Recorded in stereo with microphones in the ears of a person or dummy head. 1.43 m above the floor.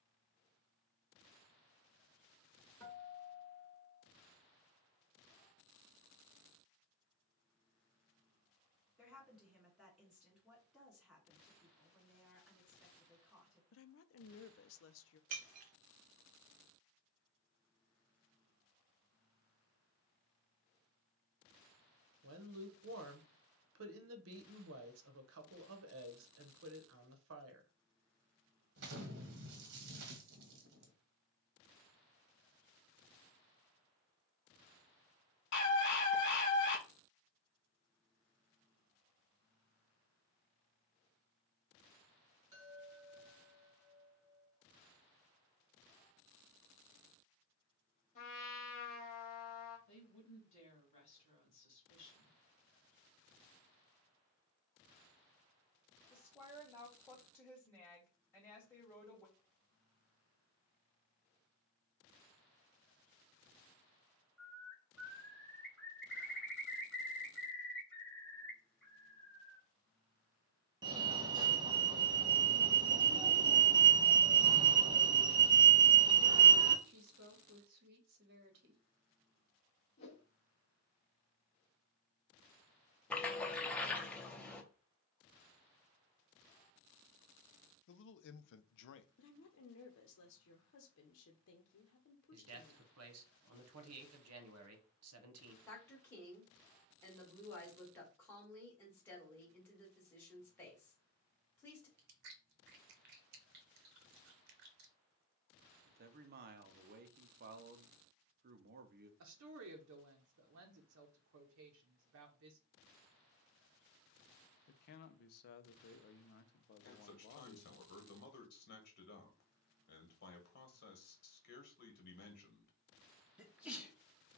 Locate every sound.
2.8 s a guitar: 5° left (ahead or behind), 1.5 m
9.0 s a woman speaking: centre (ahead or behind), 2 m
13.7 s a woman speaking: 65° left (ahead or behind), 0.5 m
15.3 s breaking glass: 40° right (ahead or behind), 0.6 m
22.2 s a woman speaking: 75° right (ahead or behind), 1.0 m
28.8 s an explosion: 65° right (ahead or behind), 1.2 m
35.5 s a scream: 60° left (ahead or behind), 1.7 m
42.5 s a chime: 20° right (ahead or behind), 1.6 m
48.1 s a trumpet: 40° left (ahead or behind), 2.0 m
49.9 s a woman speaking: 35° left (ahead or behind), 2.5 m
56.1 s a woman speaking: 10° left (ahead or behind), 1.9 m
64.4 s a bird: 5° left (ahead or behind), 2 m
70.8 s a fire alarm: 20° right (ahead or behind), 0.7 m
76.8 s a woman speaking: 55° right (ahead or behind), 1.4 m
80.0 s a whoosh: 20° left (ahead or behind), 0.8 m
83.1 s a splash: 5° left (ahead or behind), 0.8 m
87.9 s a man speaking: 65° left (ahead or behind), 0.5 m
89.2 s a woman speaking: 75° left (ahead or behind), 0.7 m
92.3 s a man speaking: 80° right, 1.1 m
95.7 s a woman speaking: 15° left (ahead or behind), 2 m
102.0 s chewing: 55° right (ahead or behind), 0.8 m
105.8 s a man speaking: 45° right (ahead or behind), 0.6 m
109.2 s a woman speaking: 70° right (ahead or behind), 0.7 m
114.7 s a man speaking: 50° left (ahead or behind), 0.6 m
116.8 s a man speaking: 55° left (ahead or behind), 1.4 m
123.4 s a sneeze: 5° right (ahead or behind), 1.1 m